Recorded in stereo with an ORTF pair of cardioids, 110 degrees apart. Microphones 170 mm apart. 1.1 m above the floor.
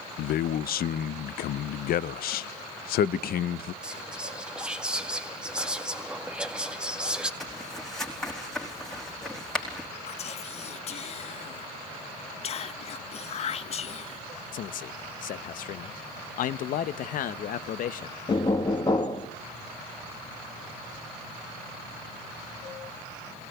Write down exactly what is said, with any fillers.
They will soon be coming to get us, said the king. Excellency, said Pastrina, I am delighted to have your approbation.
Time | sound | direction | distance
0.2 | a man speaking | 70° left | 0.5 m
3.8 | whispering | 5° right | 2.0 m
7.4 | footsteps | straight ahead | 3.5 m
10.1 | whispering | 40° left | 0.9 m
14.5 | a man speaking | 60° left | 1.0 m
18.3 | knocking | 30° left | 1.5 m